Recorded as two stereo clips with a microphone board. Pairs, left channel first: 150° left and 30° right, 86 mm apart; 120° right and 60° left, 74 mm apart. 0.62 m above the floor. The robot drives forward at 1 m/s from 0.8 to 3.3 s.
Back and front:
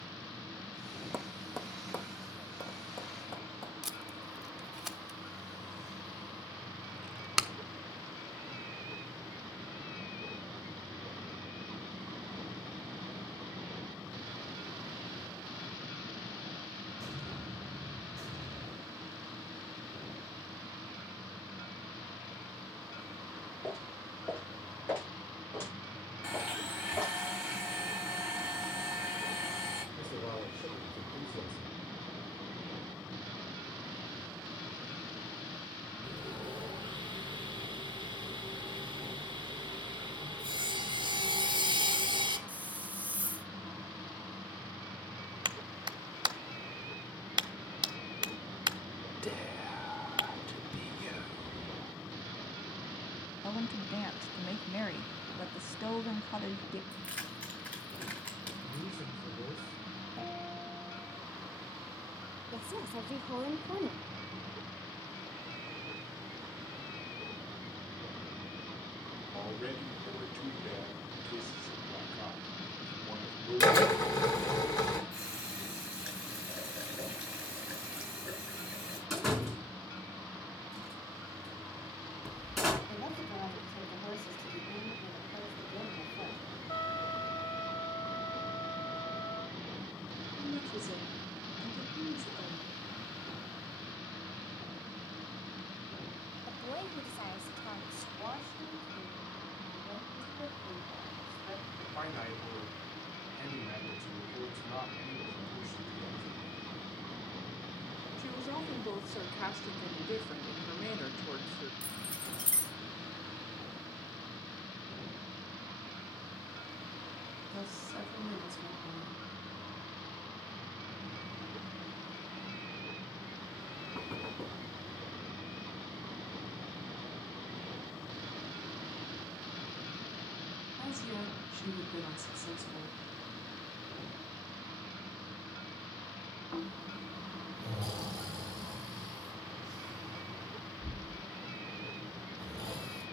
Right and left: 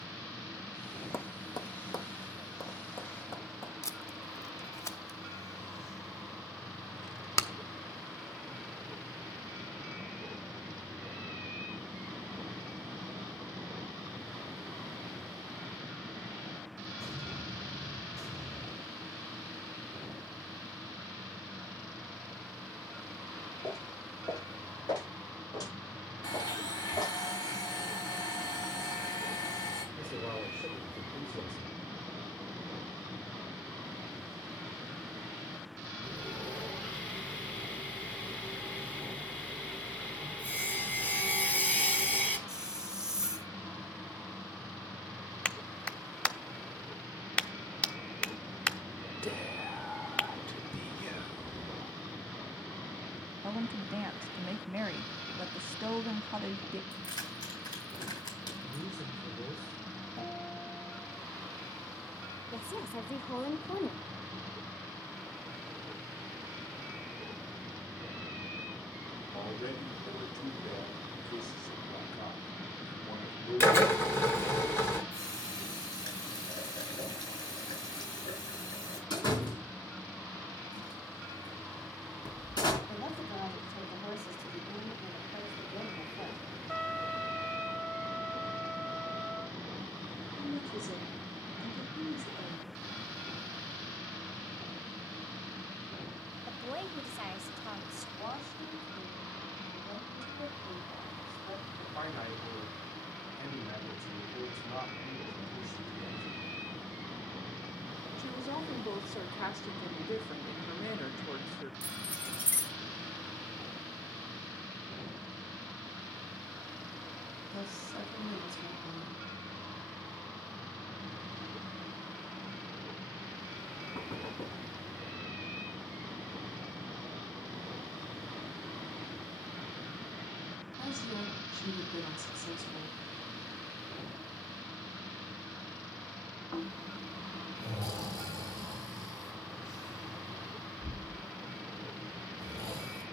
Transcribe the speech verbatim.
I want to dance, to make merry, let the stove and cottage dip. Reason for this? Yes, yes, every hole and corner. Already there were two bad cases of black coffee. One of blue. Finite or any magnitude, or it's not able to push the answer. She was often both sarcastic and indifferent in her manner towards her. Those several minutes went on. As yet, she had been unsuccessful.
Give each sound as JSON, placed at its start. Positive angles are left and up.
{"t": 1.1, "sound": "tapping", "azimuth_deg": -90, "distance_m": 0.7}
{"t": 3.8, "sound": "tape being pulled", "azimuth_deg": -115, "distance_m": 0.8}
{"t": 17.0, "sound": "an explosion", "azimuth_deg": -80, "distance_m": 3.0}
{"t": 23.6, "sound": "footsteps", "azimuth_deg": -145, "distance_m": 7.5}
{"t": 26.2, "sound": "a blender", "azimuth_deg": -115, "distance_m": 4.5}
{"t": 29.9, "sound": "a man speaking", "azimuth_deg": 175, "distance_m": 3.0}
{"t": 36.0, "sound": "sawing", "azimuth_deg": -55, "distance_m": 2.5}
{"t": 42.5, "sound": "a hiss", "azimuth_deg": 0, "distance_m": 0.6}
{"t": 45.5, "sound": "a clap", "azimuth_deg": -45, "distance_m": 0.8}
{"t": 49.2, "sound": "whispering", "azimuth_deg": -160, "distance_m": 0.8}
{"t": 53.4, "sound": "a woman speaking", "azimuth_deg": 105, "distance_m": 0.7}
{"t": 56.9, "sound": "keys jangling", "azimuth_deg": -135, "distance_m": 4.0}
{"t": 58.6, "sound": "a man speaking", "azimuth_deg": -160, "distance_m": 3.0}
{"t": 60.2, "sound": "a guitar", "azimuth_deg": -115, "distance_m": 4.5}
{"t": 62.5, "sound": "a woman speaking", "azimuth_deg": -80, "distance_m": 0.9}
{"t": 69.3, "sound": "a man speaking", "azimuth_deg": -125, "distance_m": 5.5}
{"t": 73.6, "sound": "a drill", "azimuth_deg": -170, "distance_m": 3.0}
{"t": 75.1, "sound": "a running tap", "azimuth_deg": -110, "distance_m": 5.5}
{"t": 79.1, "sound": "a door slam", "azimuth_deg": -120, "distance_m": 4.5}
{"t": 82.9, "sound": "a woman speaking", "azimuth_deg": -170, "distance_m": 3.5}
{"t": 86.7, "sound": "a trumpet", "azimuth_deg": 160, "distance_m": 0.6}
{"t": 90.4, "sound": "a woman speaking", "azimuth_deg": -150, "distance_m": 7.5}
{"t": 96.5, "sound": "a woman speaking", "azimuth_deg": 145, "distance_m": 1.1}
{"t": 98.2, "sound": "a woman speaking", "azimuth_deg": -100, "distance_m": 4.5}
{"t": 102.0, "sound": "a man speaking", "azimuth_deg": -155, "distance_m": 5.0}
{"t": 108.2, "sound": "a woman speaking", "azimuth_deg": -155, "distance_m": 1.9}
{"t": 111.8, "sound": "keys jangling", "azimuth_deg": 180, "distance_m": 1.8}
{"t": 117.5, "sound": "a woman speaking", "azimuth_deg": -150, "distance_m": 5.0}
{"t": 124.0, "sound": "knocking", "azimuth_deg": -120, "distance_m": 4.0}
{"t": 130.8, "sound": "a woman speaking", "azimuth_deg": -145, "distance_m": 4.0}
{"t": 136.5, "sound": "snoring", "azimuth_deg": -165, "distance_m": 4.0}